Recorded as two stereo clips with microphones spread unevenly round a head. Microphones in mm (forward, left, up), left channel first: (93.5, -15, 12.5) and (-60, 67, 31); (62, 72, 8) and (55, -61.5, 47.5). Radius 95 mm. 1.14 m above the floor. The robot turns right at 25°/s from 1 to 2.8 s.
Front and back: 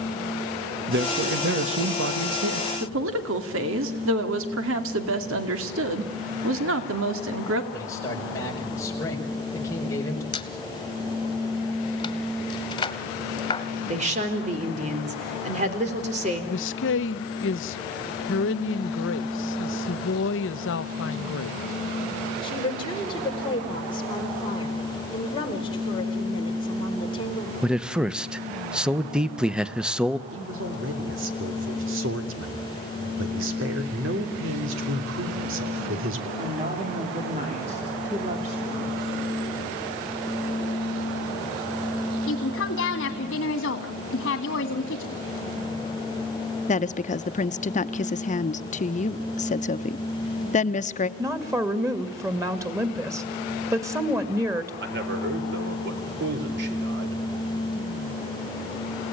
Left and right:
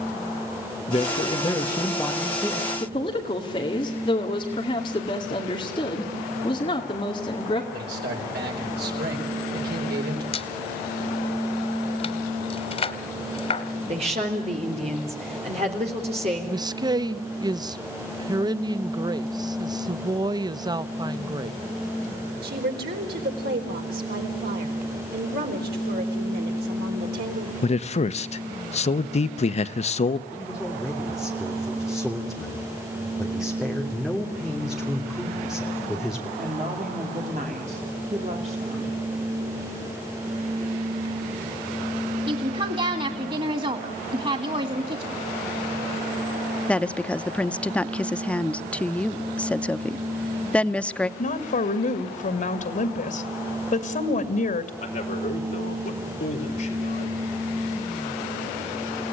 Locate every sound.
0.9 s a man speaking: 130° left, 2 m; by 2.7 s 175° left, 2 m
2.8 s a woman speaking: 150° left, 2.5 m
7.7 s a man speaking: 105° right, 5 m
10.3 s a squeak: 40° left, 1.6 m
13.9 s a woman speaking: 150° right, 4 m
16.5 s a man speaking: 30° right, 0.8 m
22.4 s a woman speaking: 95° right, 4.5 m
27.6 s a man speaking: 65° left, 0.9 m
30.3 s a man speaking: straight behind, 3 m
36.4 s a woman speaking: 150° right, 3 m
42.3 s a woman speaking: 45° right, 2.0 m
46.7 s a woman speaking: 15° left, 0.9 m
51.2 s a woman speaking: 80° left, 2.5 m
54.8 s a man speaking: 130° left, 4.5 m